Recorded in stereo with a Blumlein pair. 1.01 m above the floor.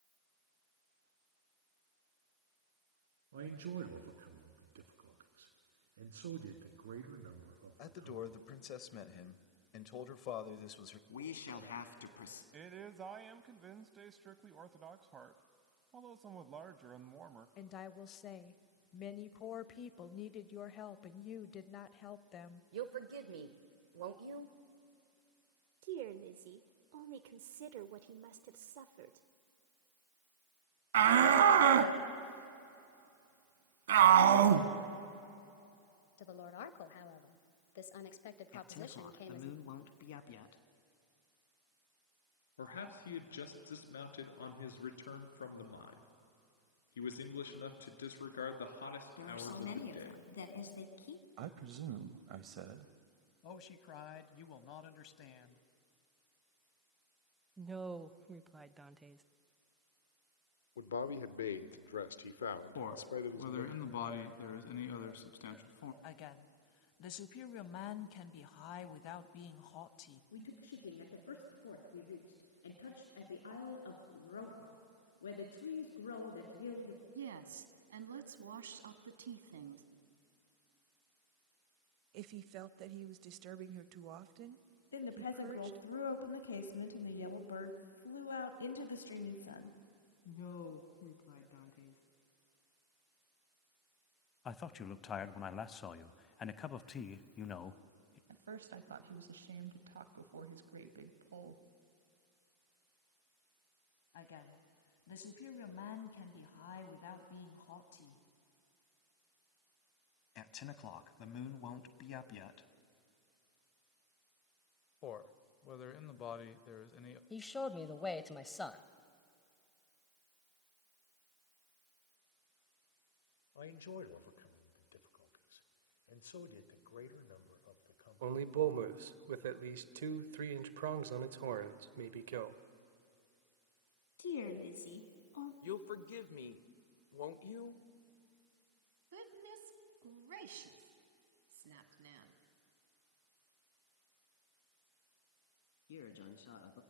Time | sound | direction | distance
3.3 | a man speaking | 65° right | 1.3 m
7.8 | a man speaking | 45° left | 0.6 m
11.1 | a man speaking | 65° left | 1.3 m
12.5 | a man speaking | 25° right | 0.6 m
17.6 | a woman speaking | 35° left | 0.6 m
22.7 | a woman speaking | 65° right | 0.7 m
25.8 | a woman speaking | 50° right | 0.6 m
30.9 | a shout | 65° right | 1.3 m
36.2 | a woman speaking | 55° left | 0.8 m
38.5 | a man speaking | 50° left | 1.0 m
42.6 | a man speaking | 70° left | 1.7 m
49.2 | a woman speaking | 70° left | 1.5 m
51.4 | a man speaking | 50° right | 0.7 m
53.4 | a man speaking | 50° left | 0.8 m
57.6 | a woman speaking | 10° right | 0.6 m
60.8 | a man speaking | 65° left | 0.7 m
62.8 | a man speaking | 60° left | 1.1 m
66.0 | a woman speaking | 45° left | 0.7 m
70.3 | a woman speaking | 70° left | 1.7 m
77.2 | a woman speaking | 70° right | 1.2 m
82.1 | a woman speaking | 40° right | 0.6 m
84.9 | a woman speaking | 70° left | 1.2 m
90.2 | a woman speaking | 55° left | 1.1 m
94.5 | a man speaking | 25° left | 0.6 m
98.3 | a woman speaking | 70° right | 1.1 m
104.1 | a woman speaking | 60° left | 1.0 m
110.3 | a man speaking | 45° left | 0.8 m
115.0 | a man speaking | 35° left | 0.6 m
117.3 | a man speaking | 15° left | 0.6 m
123.5 | a man speaking | 65° left | 0.8 m
128.2 | a man speaking | 60° right | 0.7 m
134.2 | a woman speaking | 65° left | 1.4 m
135.6 | a woman speaking | 60° left | 0.7 m
139.1 | a woman speaking | 70° right | 1.2 m
145.9 | a man speaking | 60° left | 1.2 m